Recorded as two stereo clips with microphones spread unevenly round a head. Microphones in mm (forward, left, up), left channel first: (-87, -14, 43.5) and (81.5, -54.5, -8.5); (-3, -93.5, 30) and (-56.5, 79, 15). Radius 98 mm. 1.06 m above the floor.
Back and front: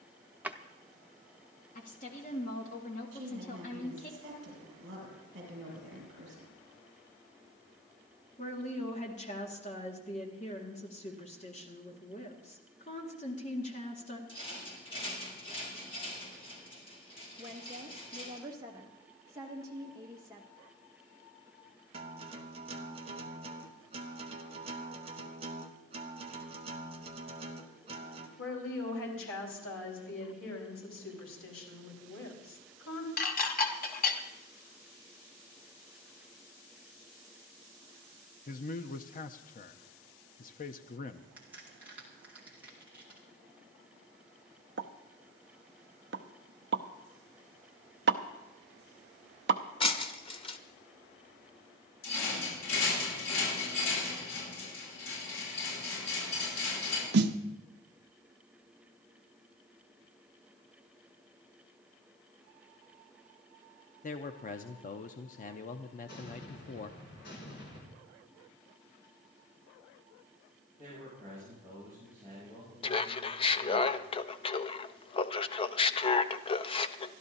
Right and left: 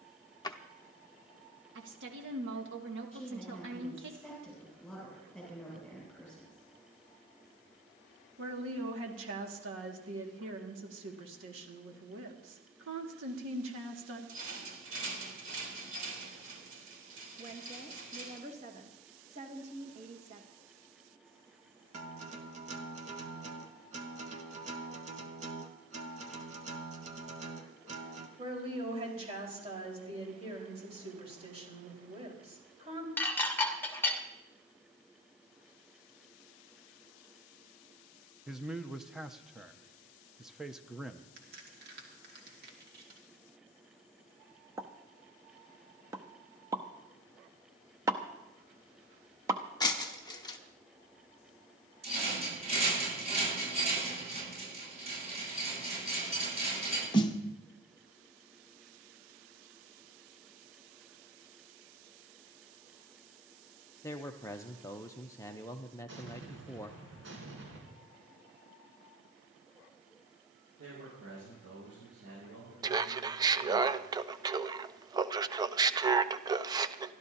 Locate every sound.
0.4 s a drawer: 115° right, 0.7 m
1.8 s a woman speaking: 110° left, 2 m
3.1 s a woman speaking: 15° left, 8 m
8.4 s a woman speaking: 110° left, 2 m
14.3 s a rattle: 100° left, 3.5 m
17.4 s a woman speaking: 55° left, 1.7 m
21.9 s a guitar: 55° left, 1.0 m
28.4 s a woman speaking: 165° left, 4.5 m
33.2 s dishes clattering: 155° right, 1.4 m
38.5 s a man speaking: 175° right, 0.7 m
41.4 s a crack: 65° left, 2 m
44.8 s a pop: 30° left, 0.6 m
49.8 s breaking glass: 140° right, 1.2 m
52.0 s a rattle: 160° left, 9 m
57.1 s a snare drum: 5° right, 0.7 m
64.0 s a man speaking: 145° right, 0.7 m
66.1 s an explosion: 125° left, 4.5 m
70.8 s a man speaking: 80° left, 7.5 m
72.8 s laughter: 105° left, 0.5 m